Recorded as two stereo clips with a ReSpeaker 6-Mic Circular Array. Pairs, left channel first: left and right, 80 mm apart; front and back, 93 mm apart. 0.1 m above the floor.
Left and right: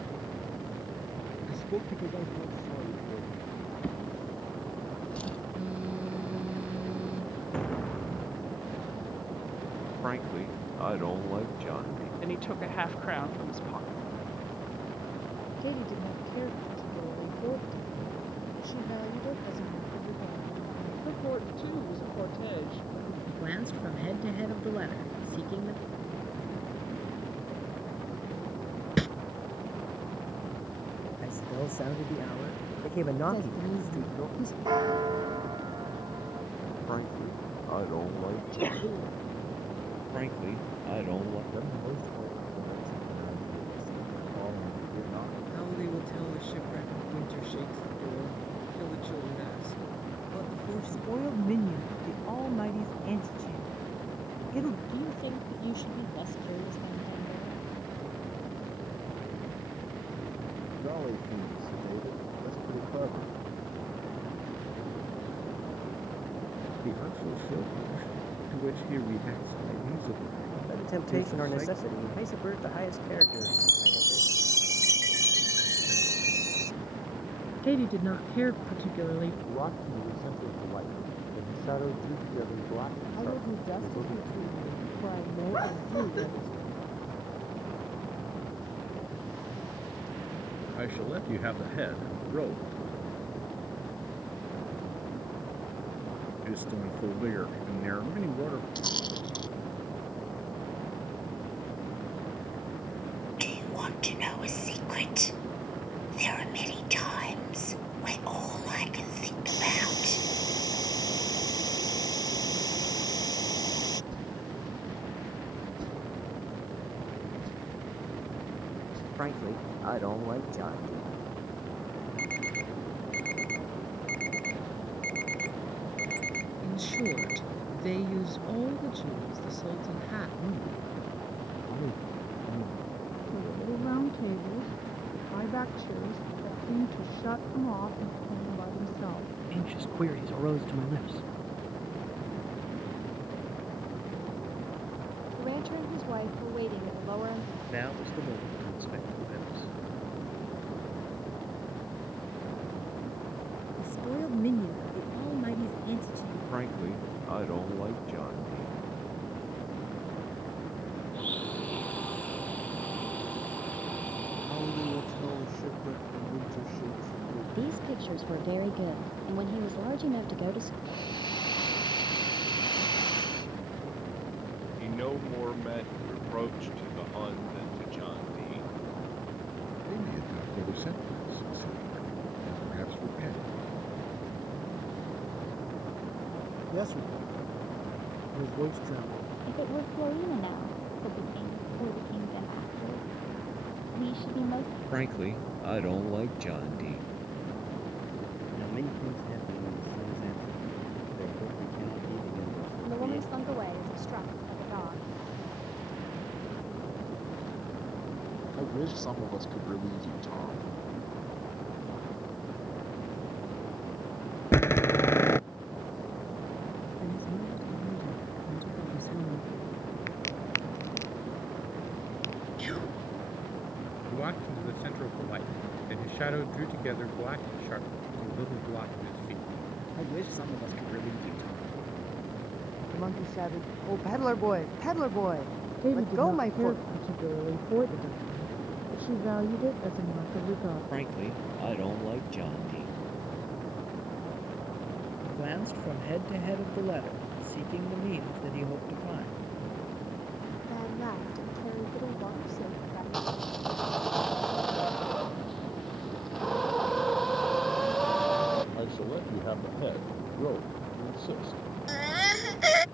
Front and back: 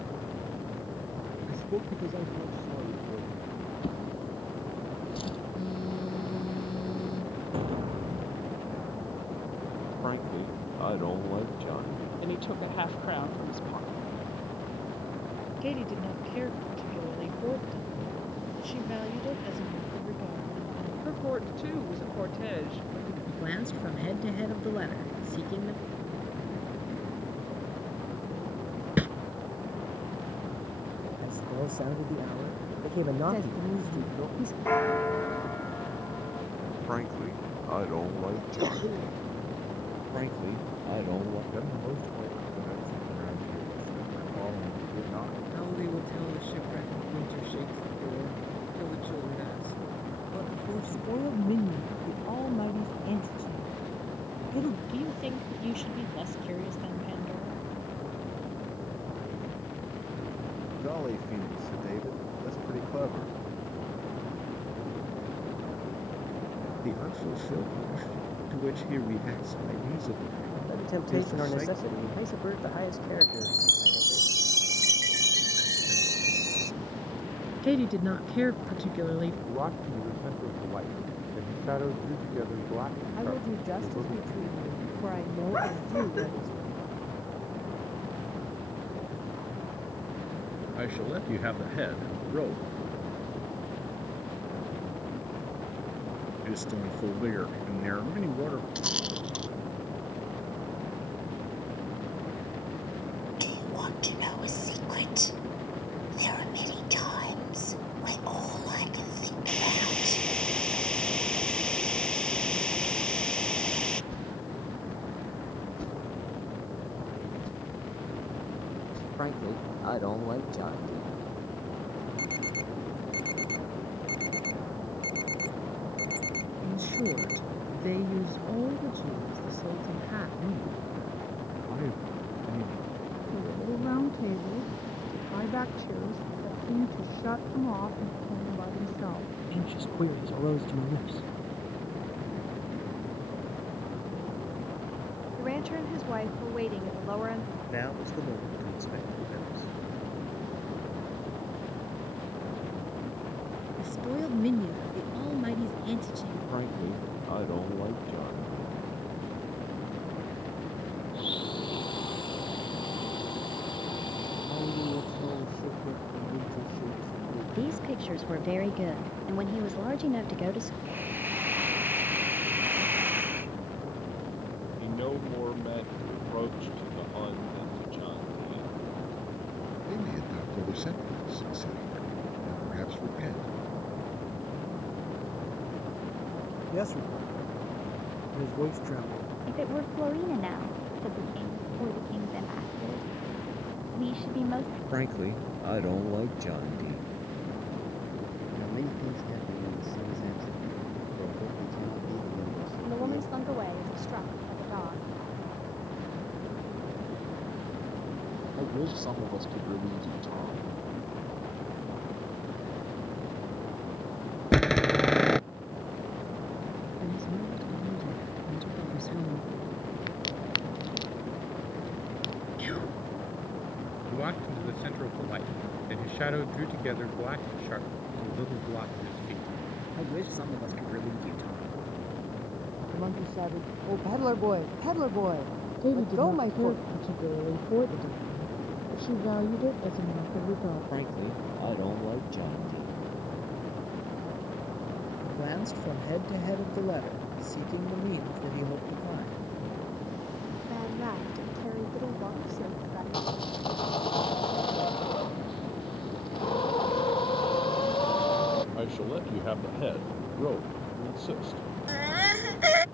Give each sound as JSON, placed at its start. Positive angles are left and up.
{"t": 1.5, "sound": "a man speaking", "azimuth_deg": -155}
{"t": 3.8, "sound": "a drawer", "azimuth_deg": 15}
{"t": 5.5, "sound": "a phone buzzing", "azimuth_deg": -15}
{"t": 7.5, "sound": "an explosion", "azimuth_deg": 170}
{"t": 10.0, "sound": "a man speaking", "azimuth_deg": -10}
{"t": 12.2, "sound": "a woman speaking", "azimuth_deg": 15}
{"t": 15.6, "sound": "a woman speaking", "azimuth_deg": 95}
{"t": 21.0, "sound": "a woman speaking", "azimuth_deg": 90}
{"t": 23.3, "sound": "a man speaking", "azimuth_deg": -55}
{"t": 29.0, "sound": "a whoosh", "azimuth_deg": 180}
{"t": 31.2, "sound": "a man speaking", "azimuth_deg": 155}
{"t": 33.3, "sound": "a woman speaking", "azimuth_deg": 105}
{"t": 34.6, "sound": "a bell", "azimuth_deg": -65}
{"t": 36.9, "sound": "a man speaking", "azimuth_deg": 90}
{"t": 38.3, "sound": "a sneeze", "azimuth_deg": 155}
{"t": 40.1, "sound": "a man speaking", "azimuth_deg": -145}
{"t": 41.5, "sound": "a man speaking", "azimuth_deg": -110}
{"t": 45.5, "sound": "a man speaking", "azimuth_deg": 40}
{"t": 50.8, "sound": "a woman speaking", "azimuth_deg": 10}
{"t": 54.9, "sound": "a woman speaking", "azimuth_deg": 100}
{"t": 60.8, "sound": "a man speaking", "azimuth_deg": -85}
{"t": 66.8, "sound": "a man speaking", "azimuth_deg": -85}
{"t": 70.7, "sound": "a man speaking", "azimuth_deg": 45}
{"t": 73.2, "sound": "a chime", "azimuth_deg": -130}
{"t": 77.6, "sound": "a woman speaking", "azimuth_deg": 105}
{"t": 79.5, "sound": "a man speaking", "azimuth_deg": 110}
{"t": 83.2, "sound": "a woman speaking", "azimuth_deg": 90}
{"t": 85.5, "sound": "laughter", "azimuth_deg": 60}
{"t": 90.8, "sound": "a man speaking", "azimuth_deg": -125}
{"t": 96.4, "sound": "a man speaking", "azimuth_deg": -95}
{"t": 98.8, "sound": "a rattle", "azimuth_deg": 100}
{"t": 103.4, "sound": "whispering", "azimuth_deg": 10}
{"t": 109.5, "sound": "a hiss", "azimuth_deg": 80}
{"t": 114.1, "sound": "a whoosh", "azimuth_deg": -75}
{"t": 119.2, "sound": "a man speaking", "azimuth_deg": -35}
{"t": 122.2, "sound": "an alarm", "azimuth_deg": 15}
{"t": 126.6, "sound": "a woman speaking", "azimuth_deg": 180}
{"t": 130.4, "sound": "a man speaking", "azimuth_deg": 110}
{"t": 133.3, "sound": "a woman speaking", "azimuth_deg": 55}
{"t": 139.5, "sound": "a man speaking", "azimuth_deg": -10}
{"t": 145.4, "sound": "a woman speaking", "azimuth_deg": -100}
{"t": 147.7, "sound": "a man speaking", "azimuth_deg": -35}
{"t": 153.8, "sound": "a woman speaking", "azimuth_deg": 90}
{"t": 156.5, "sound": "a man speaking", "azimuth_deg": 0}
{"t": 161.1, "sound": "a blender", "azimuth_deg": 20}
{"t": 164.4, "sound": "a man speaking", "azimuth_deg": 10}
{"t": 167.6, "sound": "a woman speaking", "azimuth_deg": -100}
{"t": 170.8, "sound": "a hiss", "azimuth_deg": 110}
{"t": 174.8, "sound": "a man speaking", "azimuth_deg": 5}
{"t": 179.9, "sound": "a man speaking", "azimuth_deg": -110}
{"t": 186.7, "sound": "a man speaking", "azimuth_deg": -60}
{"t": 189.5, "sound": "a woman speaking", "azimuth_deg": 100}
{"t": 194.9, "sound": "a man speaking", "azimuth_deg": -165}
{"t": 198.6, "sound": "a man speaking", "azimuth_deg": 35}
{"t": 202.8, "sound": "a woman speaking", "azimuth_deg": -130}
{"t": 208.6, "sound": "a man speaking", "azimuth_deg": 175}
{"t": 214.5, "sound": "a door slam", "azimuth_deg": 85}
{"t": 217.0, "sound": "a woman speaking", "azimuth_deg": 65}
{"t": 220.1, "sound": "a crack", "azimuth_deg": 35}
{"t": 222.6, "sound": "whispering", "azimuth_deg": 30}
{"t": 224.1, "sound": "a man speaking", "azimuth_deg": 55}
{"t": 229.9, "sound": "a man speaking", "azimuth_deg": 135}
{"t": 232.9, "sound": "a woman speaking", "azimuth_deg": 175}
{"t": 235.8, "sound": "a woman speaking", "azimuth_deg": -20}
{"t": 240.9, "sound": "a man speaking", "azimuth_deg": 10}
{"t": 245.2, "sound": "a man speaking", "azimuth_deg": -30}
{"t": 250.6, "sound": "a woman speaking", "azimuth_deg": 130}
{"t": 253.1, "sound": "sawing", "azimuth_deg": 5}
{"t": 258.8, "sound": "a man speaking", "azimuth_deg": 95}
{"t": 261.9, "sound": "a baby crying", "azimuth_deg": -175}